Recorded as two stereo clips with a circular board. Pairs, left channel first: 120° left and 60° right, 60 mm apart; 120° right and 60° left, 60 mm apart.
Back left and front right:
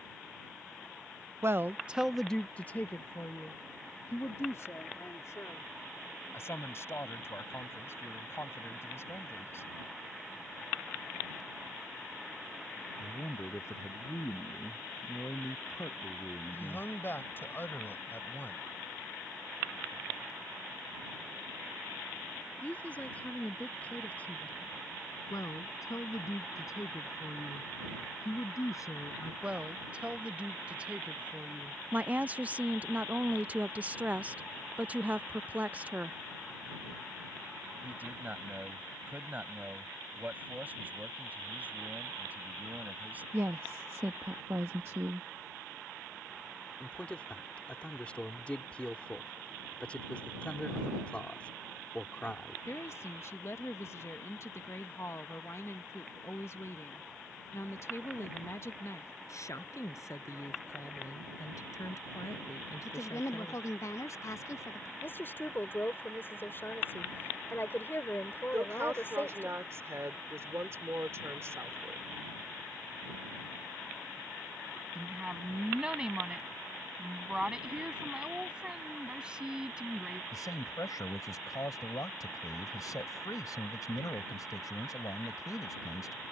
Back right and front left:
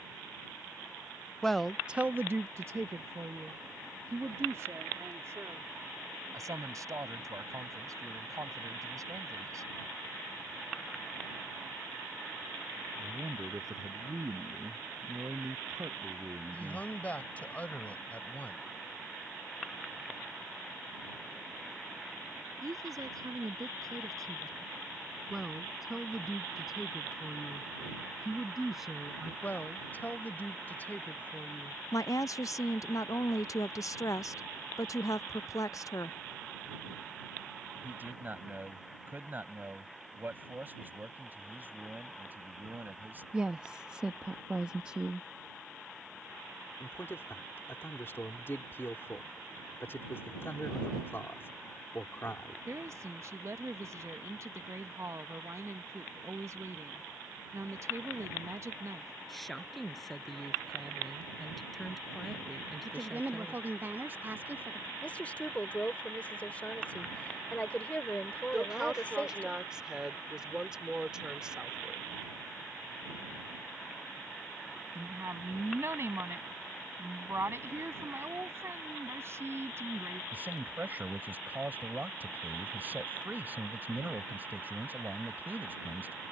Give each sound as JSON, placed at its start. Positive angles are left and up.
{"t": 1.4, "sound": "a man speaking", "azimuth_deg": -45}
{"t": 6.3, "sound": "a man speaking", "azimuth_deg": 80}
{"t": 13.0, "sound": "a man speaking", "azimuth_deg": 85}
{"t": 16.5, "sound": "a man speaking", "azimuth_deg": 175}
{"t": 22.6, "sound": "a woman speaking", "azimuth_deg": 55}
{"t": 25.3, "sound": "a man speaking", "azimuth_deg": 145}
{"t": 29.4, "sound": "a man speaking", "azimuth_deg": -110}
{"t": 31.9, "sound": "a woman speaking", "azimuth_deg": -120}
{"t": 37.8, "sound": "a man speaking", "azimuth_deg": 0}
{"t": 43.3, "sound": "a woman speaking", "azimuth_deg": -10}
{"t": 46.8, "sound": "a man speaking", "azimuth_deg": -170}
{"t": 52.7, "sound": "a woman speaking", "azimuth_deg": 90}
{"t": 59.3, "sound": "a woman speaking", "azimuth_deg": 150}
{"t": 62.9, "sound": "a woman speaking", "azimuth_deg": 110}
{"t": 65.0, "sound": "a woman speaking", "azimuth_deg": 175}
{"t": 68.5, "sound": "a woman speaking", "azimuth_deg": -20}
{"t": 75.0, "sound": "a woman speaking", "azimuth_deg": 15}
{"t": 80.3, "sound": "a man speaking", "azimuth_deg": 115}